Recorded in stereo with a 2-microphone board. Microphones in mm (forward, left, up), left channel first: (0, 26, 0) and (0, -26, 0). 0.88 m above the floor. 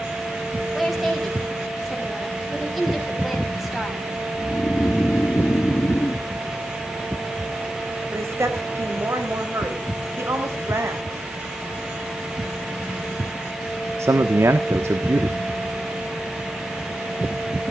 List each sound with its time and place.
0.7 s a woman speaking: centre (ahead or behind), 6.5 m
4.4 s snoring: 80° left, 0.9 m
8.1 s a woman speaking: 60° right (ahead or behind), 4 m
14.0 s a man speaking: 60° right (ahead or behind), 1.3 m